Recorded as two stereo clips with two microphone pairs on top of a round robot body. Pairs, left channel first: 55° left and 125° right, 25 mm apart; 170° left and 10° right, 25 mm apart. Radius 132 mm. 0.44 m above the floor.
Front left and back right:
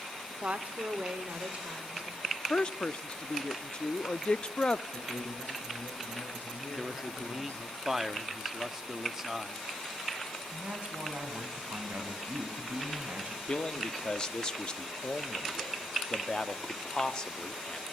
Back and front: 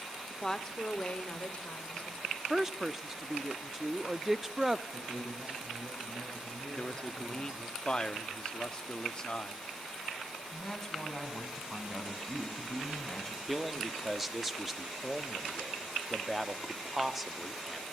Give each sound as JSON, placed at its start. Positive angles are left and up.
{"t": 0.3, "sound": "a woman speaking", "azimuth_deg": -120, "distance_m": 1.5}
{"t": 2.5, "sound": "a woman speaking", "azimuth_deg": 70, "distance_m": 0.9}
{"t": 4.9, "sound": "a man speaking", "azimuth_deg": 45, "distance_m": 8.5}
{"t": 6.8, "sound": "a man speaking", "azimuth_deg": 165, "distance_m": 1.5}
{"t": 10.5, "sound": "a man speaking", "azimuth_deg": -110, "distance_m": 4.5}
{"t": 13.5, "sound": "a man speaking", "azimuth_deg": 85, "distance_m": 1.6}